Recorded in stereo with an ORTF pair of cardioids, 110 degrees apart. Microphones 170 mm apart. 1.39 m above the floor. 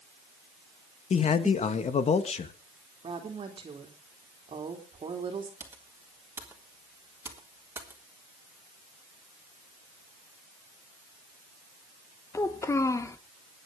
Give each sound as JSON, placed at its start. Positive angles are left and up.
{"t": 1.1, "sound": "a man speaking", "azimuth_deg": 40, "distance_m": 1.8}
{"t": 3.0, "sound": "a woman speaking", "azimuth_deg": -30, "distance_m": 3.5}
{"t": 5.6, "sound": "typing on a keyboard", "azimuth_deg": -15, "distance_m": 3.5}
{"t": 12.3, "sound": "a child speaking", "azimuth_deg": 15, "distance_m": 1.1}